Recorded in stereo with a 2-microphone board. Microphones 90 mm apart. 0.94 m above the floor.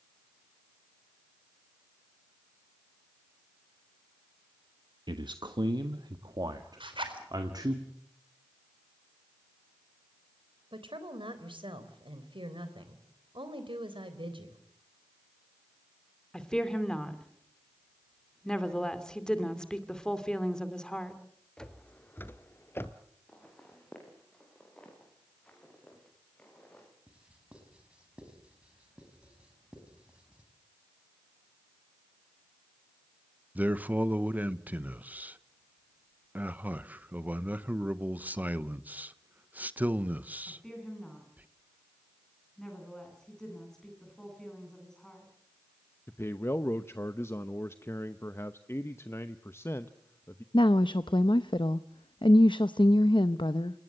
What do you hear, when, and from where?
5.1 s a man speaking: 60° right (ahead or behind), 1.0 m; by 7.8 s 50° right (ahead or behind), 2.5 m
6.8 s a zipper: 80° right, 4 m
10.7 s a woman speaking: 80° right, 3.5 m
16.3 s a woman speaking: 10° left (ahead or behind), 2.5 m
21.6 s footsteps: 5° left (ahead or behind), 1.2 m; by 23.0 s 25° left (ahead or behind), 1.6 m
23.3 s footsteps: 5° left (ahead or behind), 7 m; by 26.9 s 10° left (ahead or behind), 9.5 m
27.1 s writing: 15° right (ahead or behind), 4.5 m
33.5 s a man speaking: 20° right (ahead or behind), 0.8 m
40.5 s a woman speaking: 5° left (ahead or behind), 10 m
46.1 s a man speaking: 30° left (ahead or behind), 0.8 m
50.5 s a woman speaking: 70° left (ahead or behind), 0.7 m